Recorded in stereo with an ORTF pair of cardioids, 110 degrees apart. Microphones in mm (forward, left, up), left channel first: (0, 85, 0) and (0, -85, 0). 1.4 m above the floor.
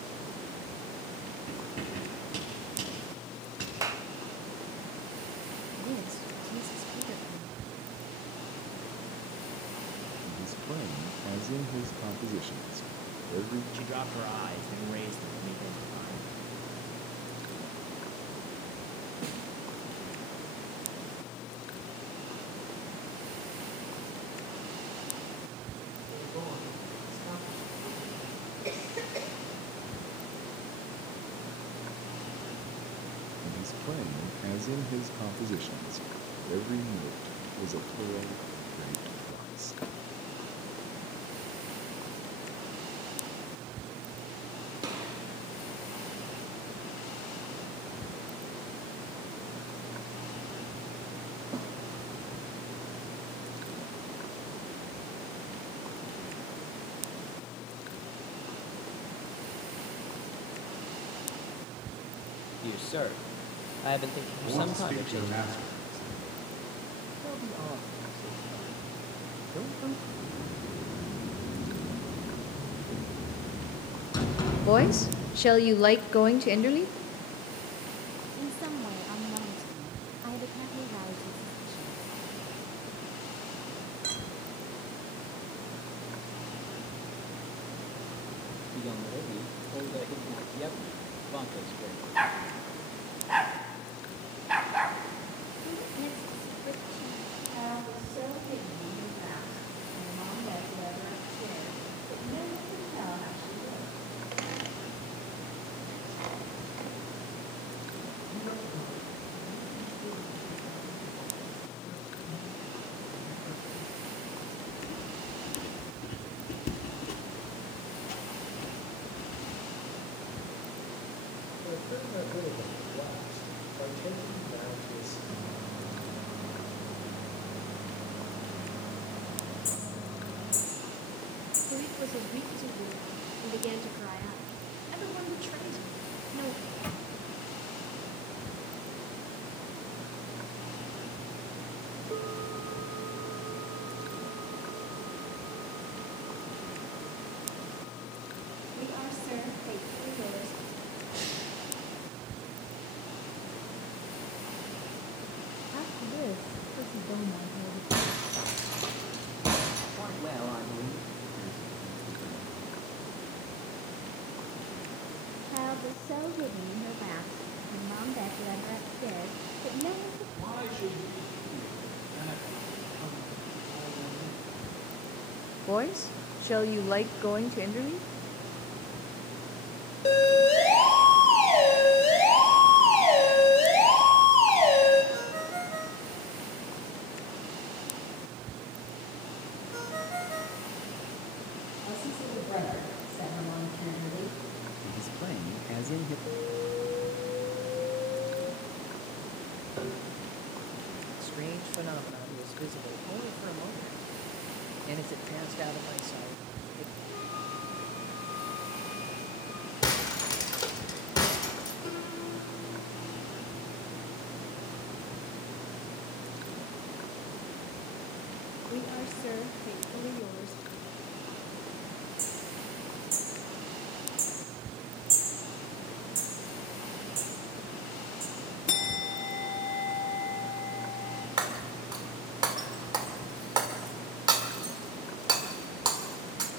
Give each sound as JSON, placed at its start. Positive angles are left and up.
{"t": 1.5, "sound": "writing", "azimuth_deg": -50, "distance_m": 9.5}
{"t": 3.8, "sound": "a clap", "azimuth_deg": -20, "distance_m": 0.8}
{"t": 5.8, "sound": "a woman speaking", "azimuth_deg": -60, "distance_m": 0.9}
{"t": 10.3, "sound": "a man speaking", "azimuth_deg": -35, "distance_m": 0.8}
{"t": 13.7, "sound": "a man speaking", "azimuth_deg": -50, "distance_m": 1.5}
{"t": 19.2, "sound": "a snare drum", "azimuth_deg": -65, "distance_m": 1.4}
{"t": 26.1, "sound": "a woman speaking", "azimuth_deg": -40, "distance_m": 6.0}
{"t": 28.6, "sound": "a cough", "azimuth_deg": -20, "distance_m": 7.0}
{"t": 33.4, "sound": "a man speaking", "azimuth_deg": -40, "distance_m": 0.5}
{"t": 39.8, "sound": "a snare drum", "azimuth_deg": 10, "distance_m": 0.7}
{"t": 44.8, "sound": "a gunshot", "azimuth_deg": -25, "distance_m": 3.0}
{"t": 51.5, "sound": "a snare drum", "azimuth_deg": -20, "distance_m": 2.5}
{"t": 62.6, "sound": "a man speaking", "azimuth_deg": 30, "distance_m": 0.8}
{"t": 64.4, "sound": "a man speaking", "azimuth_deg": -60, "distance_m": 4.0}
{"t": 67.2, "sound": "a man speaking", "azimuth_deg": -20, "distance_m": 1.4}
{"t": 70.1, "sound": "a sliding door", "azimuth_deg": 25, "distance_m": 4.0}
{"t": 74.7, "sound": "a woman speaking", "azimuth_deg": 60, "distance_m": 0.9}
{"t": 78.4, "sound": "a woman speaking", "azimuth_deg": -25, "distance_m": 0.8}
{"t": 84.0, "sound": "a clink", "azimuth_deg": -55, "distance_m": 0.9}
{"t": 88.7, "sound": "a man speaking", "azimuth_deg": 0, "distance_m": 2.0}
{"t": 92.2, "sound": "a dog barking", "azimuth_deg": -5, "distance_m": 3.5}
{"t": 95.6, "sound": "a woman speaking", "azimuth_deg": 70, "distance_m": 2.0}
{"t": 97.3, "sound": "a woman speaking", "azimuth_deg": -45, "distance_m": 6.0}
{"t": 104.3, "sound": "a squeak", "azimuth_deg": -65, "distance_m": 1.5}
{"t": 108.3, "sound": "a man speaking", "azimuth_deg": 65, "distance_m": 9.0}
{"t": 114.7, "sound": "writing", "azimuth_deg": 60, "distance_m": 2.5}
{"t": 121.6, "sound": "a man speaking", "azimuth_deg": 40, "distance_m": 4.5}
{"t": 125.3, "sound": "a microwave", "azimuth_deg": -15, "distance_m": 1.5}
{"t": 129.7, "sound": "hammering", "azimuth_deg": 50, "distance_m": 8.5}
{"t": 131.7, "sound": "a woman speaking", "azimuth_deg": -50, "distance_m": 2.5}
{"t": 136.6, "sound": "a microwave", "azimuth_deg": 10, "distance_m": 1.9}
{"t": 142.1, "sound": "a bell", "azimuth_deg": -30, "distance_m": 2.5}
{"t": 148.8, "sound": "a woman speaking", "azimuth_deg": -50, "distance_m": 3.5}
{"t": 151.1, "sound": "breathing", "azimuth_deg": -65, "distance_m": 7.0}
{"t": 155.7, "sound": "a woman speaking", "azimuth_deg": 50, "distance_m": 0.9}
{"t": 157.9, "sound": "breaking glass", "azimuth_deg": -25, "distance_m": 6.0}
{"t": 160.0, "sound": "a man speaking", "azimuth_deg": -5, "distance_m": 2.5}
{"t": 165.4, "sound": "a woman speaking", "azimuth_deg": -60, "distance_m": 1.0}
{"t": 170.3, "sound": "a man speaking", "azimuth_deg": -35, "distance_m": 9.0}
{"t": 175.7, "sound": "a woman speaking", "azimuth_deg": 15, "distance_m": 0.7}
{"t": 180.1, "sound": "a siren", "azimuth_deg": 40, "distance_m": 4.5}
{"t": 185.1, "sound": "a ringtone", "azimuth_deg": -20, "distance_m": 3.0}
{"t": 191.8, "sound": "a woman speaking", "azimuth_deg": 45, "distance_m": 8.0}
{"t": 194.8, "sound": "a man speaking", "azimuth_deg": 60, "distance_m": 0.7}
{"t": 196.3, "sound": "an alarm", "azimuth_deg": 65, "distance_m": 1.4}
{"t": 199.8, "sound": "a piano", "azimuth_deg": -25, "distance_m": 3.0}
{"t": 201.2, "sound": "a man speaking", "azimuth_deg": -55, "distance_m": 1.0}
{"t": 207.0, "sound": "a flute", "azimuth_deg": 55, "distance_m": 3.5}
{"t": 209.8, "sound": "breaking glass", "azimuth_deg": 25, "distance_m": 3.5}
{"t": 211.8, "sound": "a piano", "azimuth_deg": 25, "distance_m": 2.5}
{"t": 218.7, "sound": "a woman speaking", "azimuth_deg": 55, "distance_m": 2.0}
{"t": 222.2, "sound": "hammering", "azimuth_deg": -55, "distance_m": 8.0}
{"t": 228.7, "sound": "a bell", "azimuth_deg": 45, "distance_m": 0.9}
{"t": 231.4, "sound": "breaking glass", "azimuth_deg": -25, "distance_m": 2.5}